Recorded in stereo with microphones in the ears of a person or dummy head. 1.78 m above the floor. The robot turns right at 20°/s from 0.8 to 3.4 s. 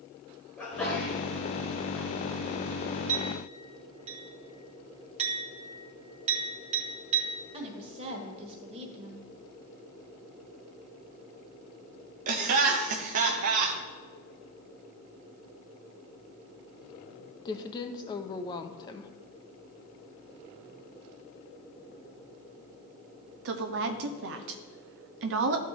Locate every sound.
0.6 s a sneeze: 20° left (ahead or behind), 2.5 m; by 1.2 s 15° left (ahead or behind), 2.5 m
3.1 s a clink: 40° right (ahead or behind), 1.0 m; by 7.4 s 35° right (ahead or behind), 1.0 m
7.5 s a woman speaking: 35° right (ahead or behind), 1.6 m
12.3 s laughter: 40° right (ahead or behind), 0.6 m
17.4 s a woman speaking: 25° left (ahead or behind), 0.8 m
23.4 s a woman speaking: 55° right (ahead or behind), 0.6 m